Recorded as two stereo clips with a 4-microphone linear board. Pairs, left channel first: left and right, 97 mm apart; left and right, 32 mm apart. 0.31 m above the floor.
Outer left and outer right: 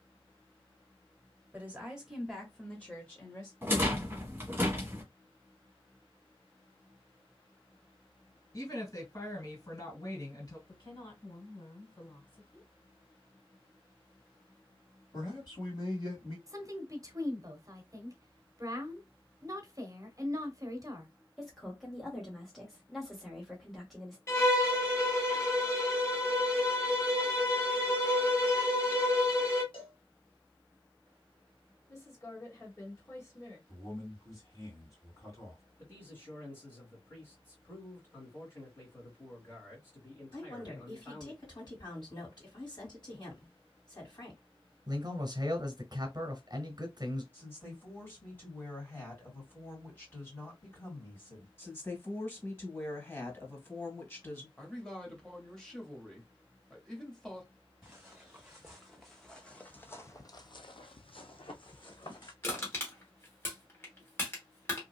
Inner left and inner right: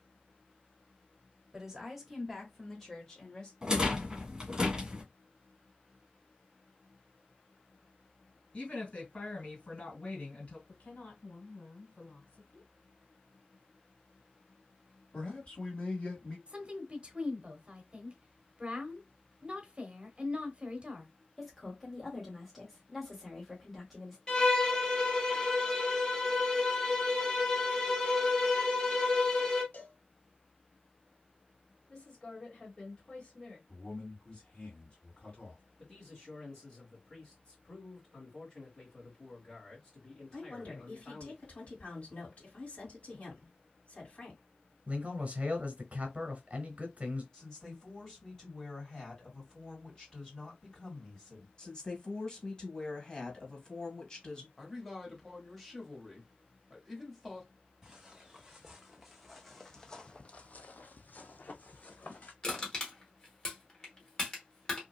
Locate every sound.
1.5 s a woman speaking: 15° right (ahead or behind), 1.4 m; by 3.5 s 30° left (ahead or behind), 1.4 m
3.6 s a rattle: 20° right (ahead or behind), 1.4 m
8.5 s a woman speaking: 40° left (ahead or behind), 2 m
10.7 s a woman speaking: 55° left (ahead or behind), 1.9 m
15.1 s a man speaking: 45° left (ahead or behind), 2.5 m
16.5 s a woman speaking: 35° right (ahead or behind), 1.0 m
21.4 s a woman speaking: centre (ahead or behind), 1.5 m
24.3 s a violin: 30° left (ahead or behind), 1.0 m
29.7 s a cowbell: 65° left (ahead or behind), 1.2 m
31.9 s a woman speaking: 30° left (ahead or behind), 1.6 m
33.7 s a man speaking: 40° left (ahead or behind), 2.5 m
35.8 s a man speaking: 25° left (ahead or behind), 1.8 m
40.3 s a woman speaking: 45° left (ahead or behind), 2.5 m
44.9 s a man speaking: 45° right (ahead or behind), 1.1 m
47.3 s a woman speaking: 20° left (ahead or behind), 2.5 m
51.6 s a woman speaking: 25° left (ahead or behind), 1.4 m
54.6 s a man speaking: 5° left (ahead or behind), 1.2 m
57.8 s footsteps: 10° right (ahead or behind), 1.6 m; by 62.3 s 50° left (ahead or behind), 1.1 m
62.4 s crushing: 25° left (ahead or behind), 1.6 m